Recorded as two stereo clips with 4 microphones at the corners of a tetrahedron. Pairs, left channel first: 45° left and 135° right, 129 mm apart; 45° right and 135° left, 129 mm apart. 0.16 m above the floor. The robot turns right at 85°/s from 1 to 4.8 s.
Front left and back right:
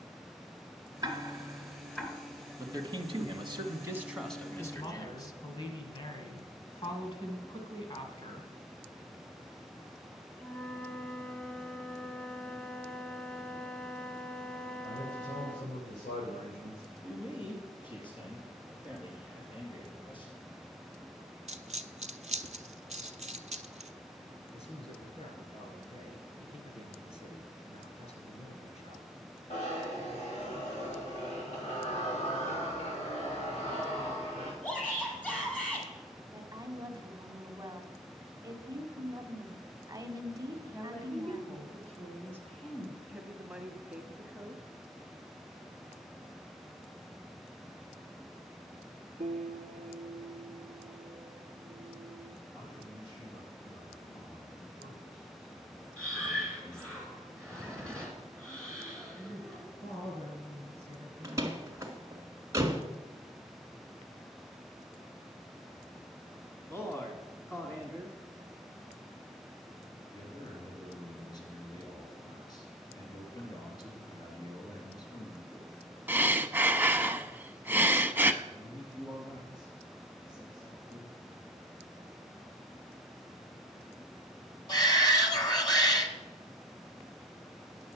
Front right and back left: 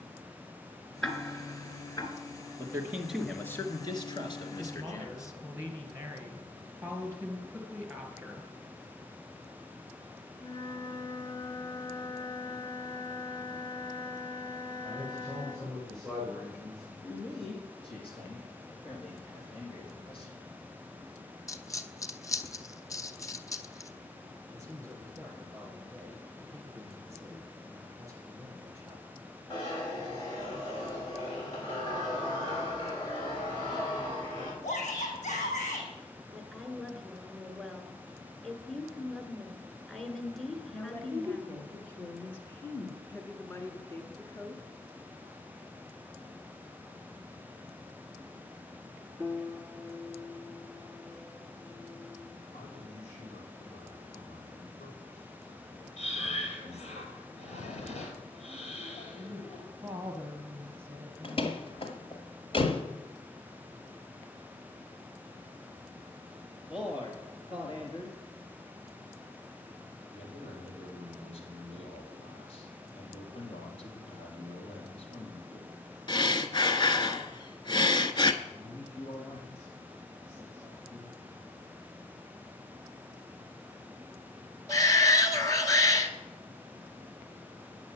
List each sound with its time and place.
1.0 s ticking: 125° right, 1.7 m; by 2.1 s 30° right, 1.7 m
2.6 s a man speaking: 175° left, 1.3 m; by 5.4 s straight ahead, 1.3 m
4.6 s a woman speaking: 50° left, 2 m; by 8.5 s 65° left, 2 m
10.4 s a flute: 30° right, 0.5 m
14.8 s a man speaking: 40° left, 6.5 m
17.0 s a man speaking: straight ahead, 4.5 m
21.5 s a dropped coin: 110° right, 0.7 m
24.5 s a man speaking: 70° left, 3.5 m
29.5 s a zipper: 15° left, 6.5 m
34.6 s a shout: 35° right, 5.5 m
36.3 s a woman speaking: 135° right, 1.2 m
40.7 s a woman speaking: straight ahead, 1.6 m
43.1 s a woman speaking: 65° right, 1.1 m
49.2 s a piano: 135° right, 0.7 m
52.5 s a man speaking: 10° right, 6.5 m
56.0 s breathing: 40° right, 3 m
59.2 s a woman speaking: 65° left, 2.5 m
61.2 s a door slam: 75° right, 1.3 m
66.7 s a man speaking: 15° right, 1.8 m
70.1 s a man speaking: 10° right, 4 m
76.1 s breathing: 65° right, 0.7 m
78.4 s a man speaking: 5° right, 3.5 m
84.7 s a shout: 5° left, 1.6 m